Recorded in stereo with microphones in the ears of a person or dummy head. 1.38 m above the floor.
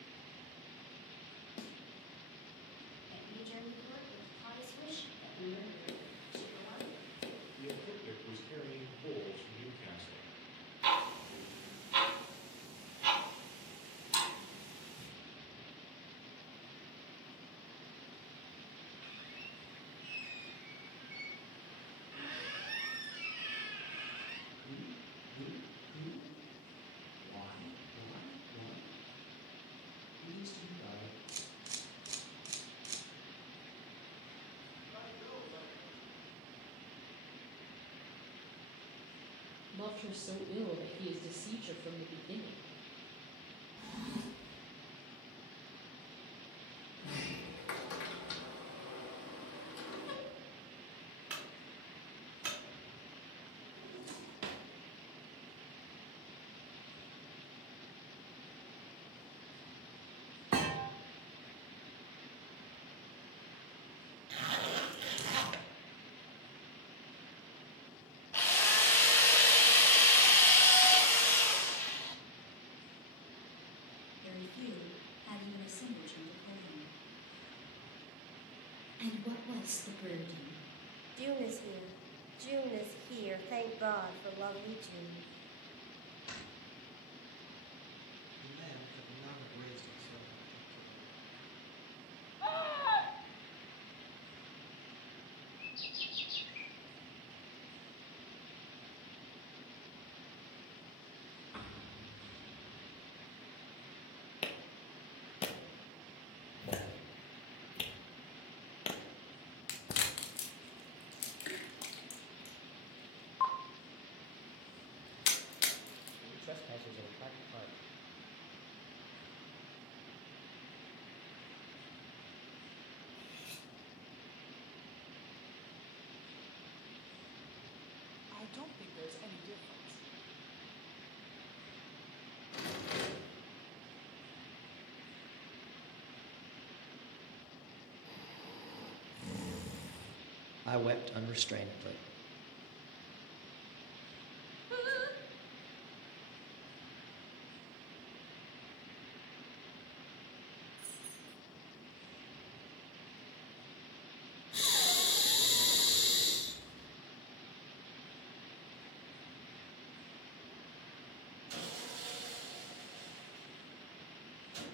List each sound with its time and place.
1.6 s a snare drum: 45° left (ahead or behind), 0.6 m
3.1 s a woman speaking: 70° left (ahead or behind), 3 m
5.9 s tapping: 55° left (ahead or behind), 0.7 m
7.6 s a man speaking: 40° left (ahead or behind), 1.9 m
10.8 s ticking: 55° right (ahead or behind), 1.9 m
14.1 s chewing: 55° left (ahead or behind), 1.7 m
19.0 s a squeak: 15° right (ahead or behind), 1.9 m
24.6 s a man speaking: 70° left (ahead or behind), 1.9 m
31.3 s a camera shutter: 15° right (ahead or behind), 0.6 m
34.8 s a man speaking: 75° left (ahead or behind), 2.5 m
39.7 s a woman speaking: 25° right (ahead or behind), 0.8 m
43.8 s a drawer: 10° right (ahead or behind), 0.8 m
47.0 s a sliding door: 50° left (ahead or behind), 0.9 m
51.3 s a clunk: 10° right (ahead or behind), 3 m
53.8 s a drawer: 30° right (ahead or behind), 0.5 m
60.5 s a thud: 25° right (ahead or behind), 0.7 m
64.3 s a zipper: 30° right (ahead or behind), 0.8 m
68.3 s a drill: 15° left (ahead or behind), 0.9 m
74.2 s a woman speaking: 85° left, 1.5 m
79.0 s a woman speaking: 10° right (ahead or behind), 1.3 m
81.2 s a woman speaking: 45° right (ahead or behind), 0.6 m
86.3 s snoring: 25° left (ahead or behind), 2.5 m
88.4 s a man speaking: 60° right (ahead or behind), 1.1 m
92.4 s a scream: 15° left (ahead or behind), 0.7 m
95.6 s a bird: 45° left (ahead or behind), 0.9 m
101.5 s an explosion: centre (ahead or behind), 1.5 m
104.4 s a clap: 30° left (ahead or behind), 0.7 m
109.7 s a crack: 45° left (ahead or behind), 0.8 m
116.2 s a man speaking: 25° right (ahead or behind), 0.6 m
123.2 s cutlery clinking: 35° left (ahead or behind), 1.3 m
128.3 s a woman speaking: 10° right (ahead or behind), 0.6 m
132.5 s a rattle: 50° left (ahead or behind), 0.9 m
138.1 s snoring: 20° left (ahead or behind), 0.7 m
140.7 s a man speaking: 55° right (ahead or behind), 0.6 m
144.7 s singing: 55° right (ahead or behind), 1.0 m
150.8 s keys jangling: 75° right (ahead or behind), 1.3 m
154.5 s breathing: 30° left (ahead or behind), 0.8 m
161.5 s sawing: 55° right (ahead or behind), 3 m